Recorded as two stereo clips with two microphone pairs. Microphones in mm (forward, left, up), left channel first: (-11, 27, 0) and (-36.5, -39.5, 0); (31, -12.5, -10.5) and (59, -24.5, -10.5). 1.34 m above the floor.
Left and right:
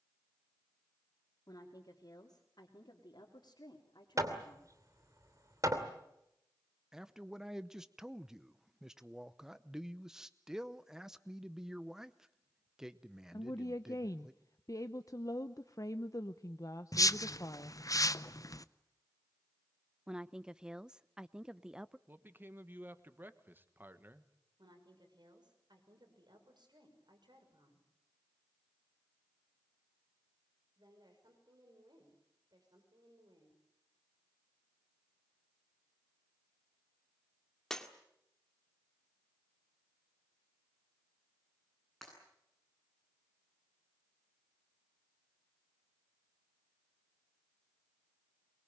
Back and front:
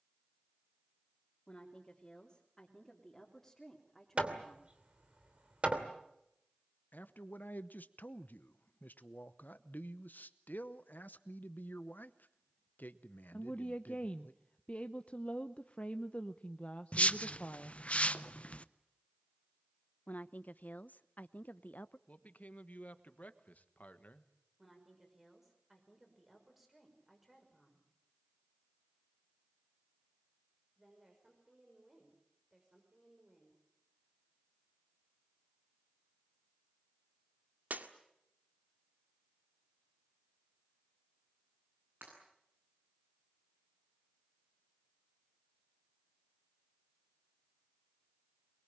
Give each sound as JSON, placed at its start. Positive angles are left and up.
{"t": 1.5, "sound": "a woman speaking", "azimuth_deg": 100, "distance_m": 3.0}
{"t": 4.2, "sound": "hammering", "azimuth_deg": -70, "distance_m": 2.5}
{"t": 6.9, "sound": "a man speaking", "azimuth_deg": 165, "distance_m": 0.7}
{"t": 13.3, "sound": "a woman speaking", "azimuth_deg": 110, "distance_m": 0.7}
{"t": 16.9, "sound": "a whoosh", "azimuth_deg": 110, "distance_m": 0.6}
{"t": 20.1, "sound": "a woman speaking", "azimuth_deg": 170, "distance_m": 0.5}
{"t": 22.1, "sound": "a man speaking", "azimuth_deg": -170, "distance_m": 1.5}
{"t": 24.6, "sound": "a woman speaking", "azimuth_deg": -105, "distance_m": 6.0}
{"t": 30.8, "sound": "a woman speaking", "azimuth_deg": -90, "distance_m": 5.0}
{"t": 37.7, "sound": "breaking glass", "azimuth_deg": -15, "distance_m": 1.8}
{"t": 42.0, "sound": "breaking glass", "azimuth_deg": -20, "distance_m": 9.5}